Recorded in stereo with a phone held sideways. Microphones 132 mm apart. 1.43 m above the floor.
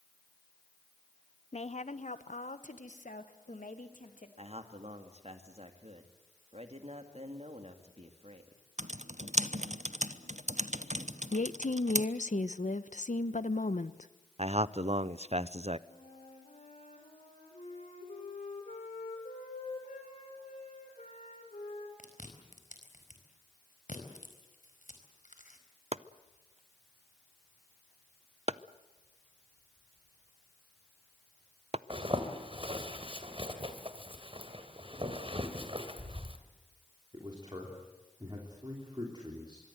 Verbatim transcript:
May heaven help all to do so who may be tempted. I hopped along as fast as I could, for I did not then know enough to be afraid. The eighteen years he has lived seem but a moment. I hopped along as fast as I... It was turf. We had three fruit trees.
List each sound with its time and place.
1.5 s a woman speaking: 55° left (ahead or behind), 0.8 m; by 4.3 s 80° left, 2.5 m
4.4 s a man speaking: 55° right (ahead or behind), 2 m
8.8 s typing on a keyboard: 65° right (ahead or behind), 0.9 m
11.3 s a woman speaking: 70° left (ahead or behind), 0.9 m
14.4 s a man speaking: 55° right (ahead or behind), 0.7 m
15.9 s a flute: 65° left (ahead or behind), 5 m
22.0 s chewing: 80° left, 4.5 m
25.9 s chopping: 55° right (ahead or behind), 0.5 m
31.9 s a zipper: 45° right (ahead or behind), 2.5 m
37.1 s a man speaking: 35° right (ahead or behind), 3.5 m